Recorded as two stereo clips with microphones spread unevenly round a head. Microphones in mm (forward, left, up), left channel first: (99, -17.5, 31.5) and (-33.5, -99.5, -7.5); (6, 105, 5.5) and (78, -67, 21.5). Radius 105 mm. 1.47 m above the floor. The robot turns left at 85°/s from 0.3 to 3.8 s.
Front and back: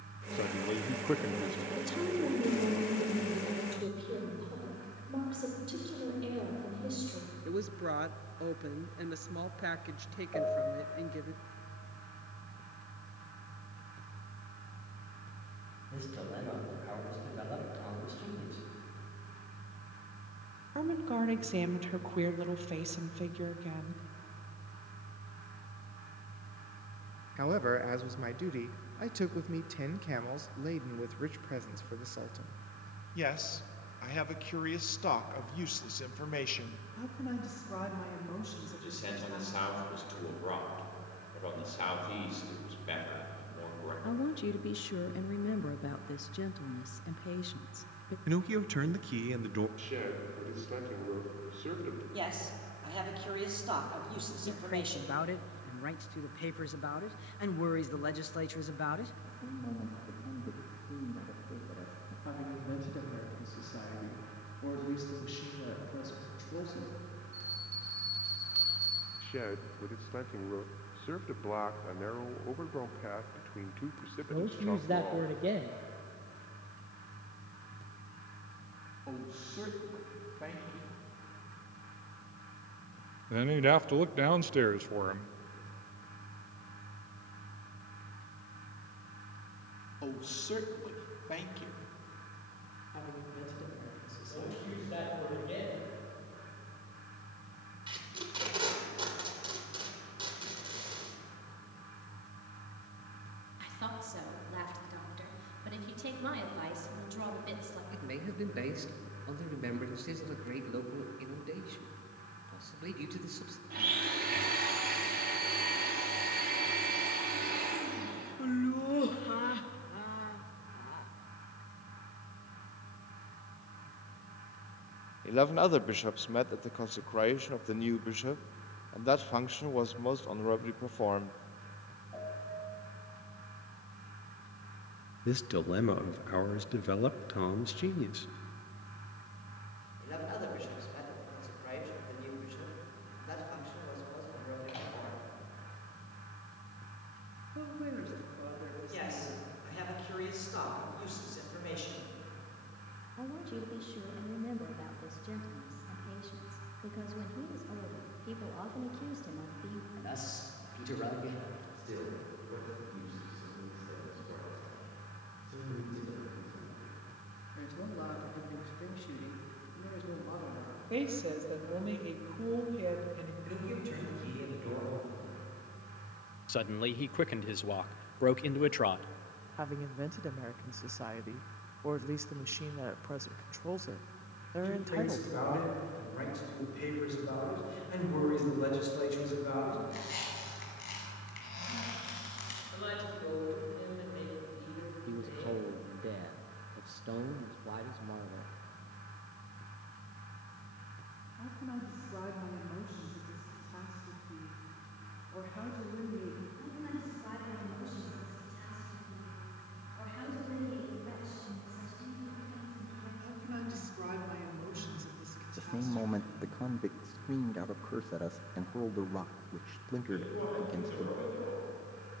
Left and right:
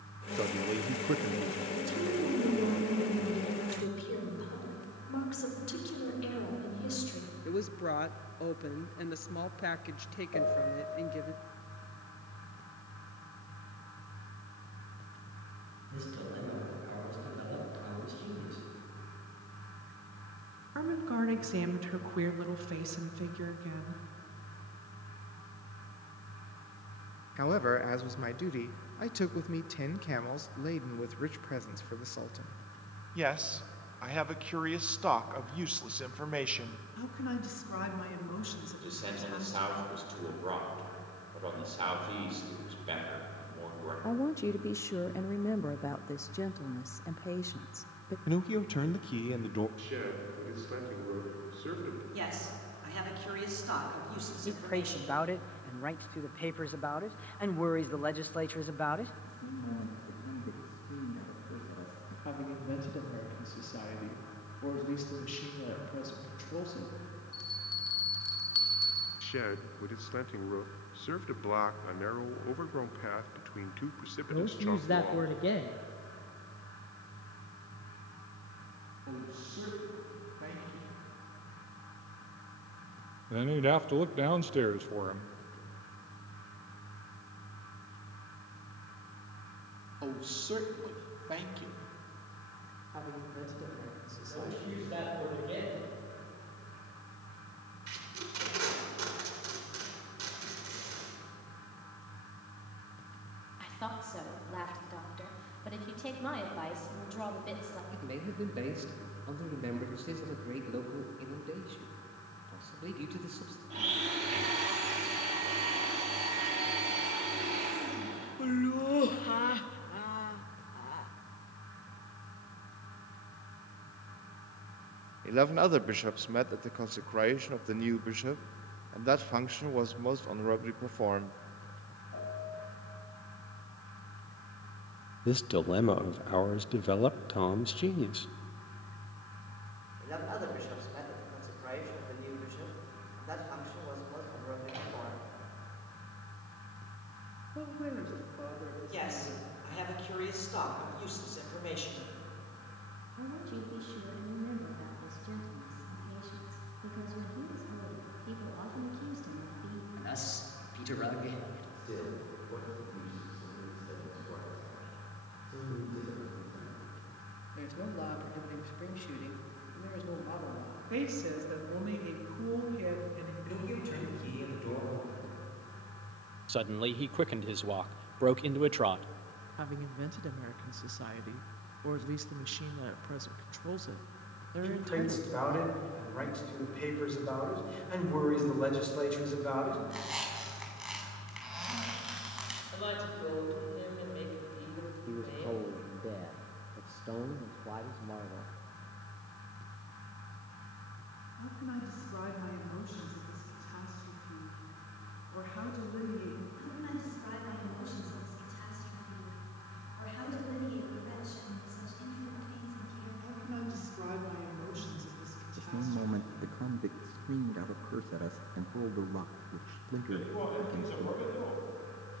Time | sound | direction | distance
0.3 | a man speaking | 10° left | 1.1 m
1.8 | a woman speaking | 45° right | 4.5 m
7.5 | a woman speaking | 165° left | 0.5 m
10.3 | a piano | 100° left | 2.5 m
15.9 | a man speaking | 70° right | 9 m
20.8 | a woman speaking | 100° right | 1.4 m
27.4 | a man speaking | 160° left | 0.6 m
33.1 | a man speaking | 15° left | 1.0 m
37.0 | a woman speaking | 105° left | 3 m
38.8 | a man speaking | 10° right | 6 m
44.0 | a woman speaking | 40° left | 0.7 m
48.3 | a man speaking | straight behind | 0.6 m
49.8 | a man speaking | 110° right | 4 m
52.1 | a man speaking | 90° right | 4.5 m
54.5 | a man speaking | 35° left | 0.7 m
59.3 | a man speaking | 100° left | 2 m
62.2 | a woman speaking | 70° left | 2.5 m
67.3 | a bell | 115° left | 4 m
69.2 | a man speaking | 120° left | 0.8 m
74.3 | a woman speaking | 155° left | 0.8 m
79.1 | a woman speaking | 60° right | 3.5 m
83.3 | a man speaking | 130° right | 0.6 m
90.0 | a woman speaking | 5° right | 2.5 m
92.9 | a woman speaking | 5° left | 5 m
94.3 | a woman speaking | 10° right | 7.5 m
97.9 | tape being pulled | 90° right | 4 m
103.6 | a woman speaking | 160° right | 3 m
107.9 | a man speaking | 130° right | 2 m
113.7 | a blender | 125° right | 3.5 m
118.4 | laughter | 70° left | 1.0 m
125.2 | a man speaking | 20° right | 0.5 m
132.1 | a piano | 105° left | 3 m
135.2 | a man speaking | 55° left | 0.6 m
140.0 | a man speaking | 10° left | 5.5 m
144.7 | a microwave | 15° right | 8 m
147.6 | a woman speaking | 150° right | 3 m
148.9 | a man speaking | 55° left | 5.5 m
153.2 | a woman speaking | 65° right | 3 m
160.0 | a man speaking | 85° left | 3.5 m
161.8 | a man speaking | straight behind | 6 m
167.6 | a man speaking | 70° left | 3 m
170.9 | a woman speaking | 95° right | 3 m
173.4 | a man speaking | 165° left | 7 m
176.5 | a man speaking | 5° right | 0.5 m
179.6 | a woman speaking | 85° right | 0.6 m
184.6 | a man speaking | 30° left | 6 m
189.9 | a squeak | 20° left | 7.5 m
192.7 | a woman speaking | 60° left | 7 m
195.1 | a man speaking | 145° right | 0.7 m
201.4 | a woman speaking | 110° left | 2.5 m
206.6 | a woman speaking | 120° left | 10 m
213.2 | a woman speaking | 125° right | 4.5 m
215.6 | a man speaking | 55° right | 0.8 m
220.1 | a man speaking | 60° left | 7 m